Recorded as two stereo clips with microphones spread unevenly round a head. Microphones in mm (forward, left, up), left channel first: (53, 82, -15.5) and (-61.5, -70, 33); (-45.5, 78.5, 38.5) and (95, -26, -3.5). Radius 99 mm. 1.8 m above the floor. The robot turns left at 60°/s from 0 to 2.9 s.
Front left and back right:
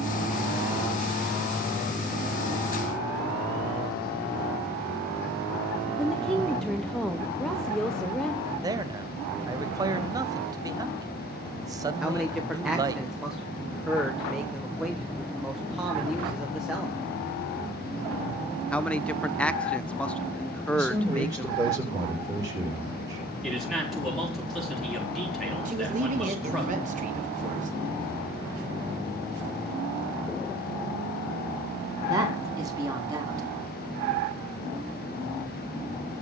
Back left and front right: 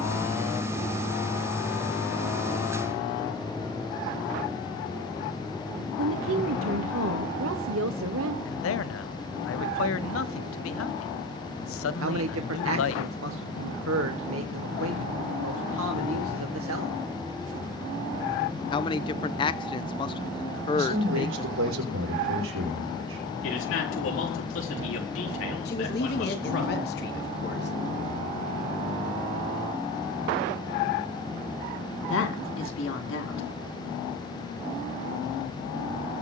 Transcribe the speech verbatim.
When the king returned home, Graciosa ran. There now, I require nothing to be happy. How Suddenly, many a different new accents light. must occur to make them acquainted with the most common uses of this element? How many different accidents must have occurred to Some make reached them the present acquainted? moment for a chewing match. It is not to a multiplicity of She details was that one leaving it must in Front trust. Street, of course. That is beyond doubt.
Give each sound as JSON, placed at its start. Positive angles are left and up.
{"t": 6.0, "sound": "a woman speaking", "azimuth_deg": -40, "distance_m": 0.8}
{"t": 8.4, "sound": "a man speaking", "azimuth_deg": 160, "distance_m": 0.9}
{"t": 12.0, "sound": "a man speaking", "azimuth_deg": -45, "distance_m": 1.1}
{"t": 18.7, "sound": "a man speaking", "azimuth_deg": 155, "distance_m": 0.7}
{"t": 20.7, "sound": "a man speaking", "azimuth_deg": -55, "distance_m": 6.5}
{"t": 23.4, "sound": "a man speaking", "azimuth_deg": 145, "distance_m": 4.5}
{"t": 25.6, "sound": "a man speaking", "azimuth_deg": -175, "distance_m": 2.5}
{"t": 32.0, "sound": "a woman speaking", "azimuth_deg": 165, "distance_m": 3.0}